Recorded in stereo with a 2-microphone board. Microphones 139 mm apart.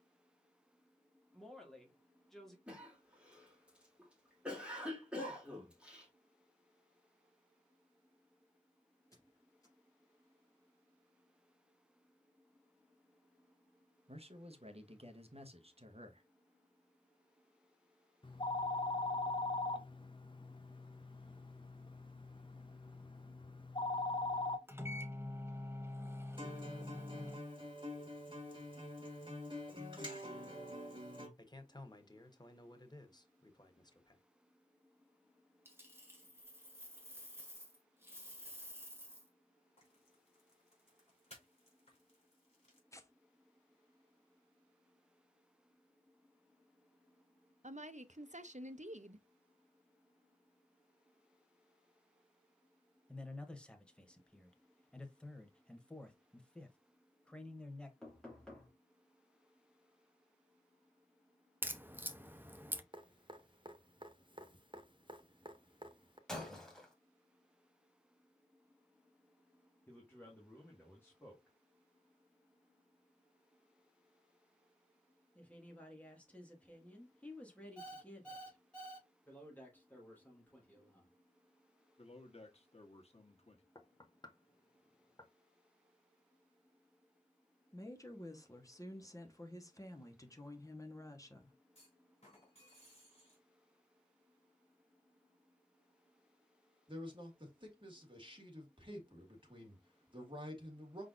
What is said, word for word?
Morally, Josie... Mercer was ready to get his message to her. I can't tell, my dear, till I know what it is, replied Mister Penn. A mighty concession indeed. And then another savage face appeared, and a third, and fourth, and fifth, craning their neck. He looked around the room and no one spoke. If anybody asked his opinion, he was ready to give it. Below decks, there were some twenty of them. Below decks, there were some twenty. Major Whistler soon sent for his family to join him in Russia. There was not the thickness of a sheet of paper between the right and the wrong.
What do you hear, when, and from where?
1.3 s a woman speaking: centre (ahead or behind), 1.9 m
2.7 s a cough: 10° right (ahead or behind), 2.5 m
5.2 s a shout: 70° left (ahead or behind), 1.2 m
9.1 s a squeak: 25° left (ahead or behind), 3 m
14.1 s a man speaking: 45° right (ahead or behind), 0.9 m
18.2 s a phone ringing: 35° left (ahead or behind), 0.7 m
24.7 s a microwave: 15° right (ahead or behind), 0.8 m
26.4 s a guitar: 35° right (ahead or behind), 2 m
31.4 s a man speaking: 30° left (ahead or behind), 1.0 m
35.6 s a dropped coin: 20° right (ahead or behind), 1.6 m
39.8 s frying: 45° left (ahead or behind), 3.5 m
42.9 s tearing paper: 20° left (ahead or behind), 0.6 m
47.6 s a woman speaking: 60° right (ahead or behind), 0.6 m
53.1 s a man speaking: 10° left (ahead or behind), 0.9 m
58.0 s knocking: 5° left (ahead or behind), 2 m
61.6 s a crack: 15° right (ahead or behind), 0.5 m
62.9 s dripping: 35° right (ahead or behind), 0.7 m
66.3 s breaking glass: 5° left (ahead or behind), 1.8 m
69.9 s a man speaking: 15° left (ahead or behind), 1.5 m
75.3 s a woman speaking: 10° left (ahead or behind), 1.7 m
77.8 s an alarm clock: 5° left (ahead or behind), 3.5 m
79.2 s a man speaking: 10° left (ahead or behind), 4 m
82.0 s a man speaking: 50° left (ahead or behind), 1.1 m
83.8 s knocking: 30° left (ahead or behind), 0.8 m
87.7 s a woman speaking: 25° left (ahead or behind), 1.1 m
91.8 s a clunk: 45° left (ahead or behind), 3 m
96.9 s a man speaking: 35° right (ahead or behind), 1.9 m